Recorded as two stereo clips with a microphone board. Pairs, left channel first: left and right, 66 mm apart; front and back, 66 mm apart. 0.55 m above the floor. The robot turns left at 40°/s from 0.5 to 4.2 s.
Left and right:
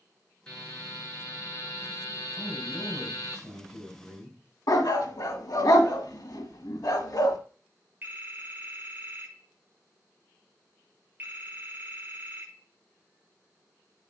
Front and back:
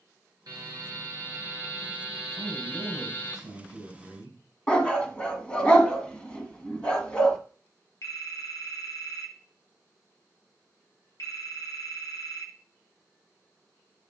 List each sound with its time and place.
0.5 s a buzzer: 165° left, 5.5 m; by 3.4 s 50° left, 5.5 m
2.4 s a man speaking: 75° left, 3.5 m; by 4.4 s straight ahead, 3.5 m
4.7 s a dog barking: 75° left, 1.3 m
8.0 s a phone ringing: 35° right, 2.5 m